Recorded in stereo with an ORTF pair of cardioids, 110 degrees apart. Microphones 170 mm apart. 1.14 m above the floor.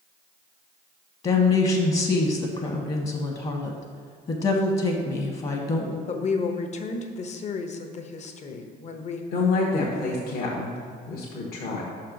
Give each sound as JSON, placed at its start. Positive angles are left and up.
{"t": 1.2, "sound": "a woman speaking", "azimuth_deg": 35, "distance_m": 1.1}
{"t": 6.1, "sound": "a woman speaking", "azimuth_deg": 45, "distance_m": 0.8}
{"t": 9.3, "sound": "a woman speaking", "azimuth_deg": 65, "distance_m": 1.2}